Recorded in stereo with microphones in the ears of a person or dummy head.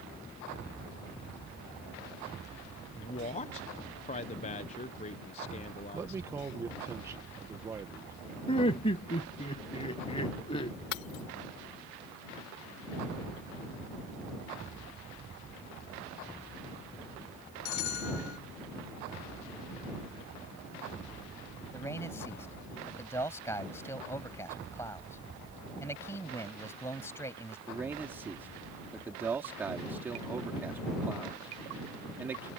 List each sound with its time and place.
3.0 s a man speaking: 35° left (ahead or behind)
5.9 s a man speaking: 20° right (ahead or behind)
8.5 s laughter: 30° left (ahead or behind)
10.9 s breaking glass: 65° left (ahead or behind)
17.6 s a bell: 60° left (ahead or behind)
21.7 s a man speaking: 15° left (ahead or behind)
27.7 s a man speaking: 15° right (ahead or behind)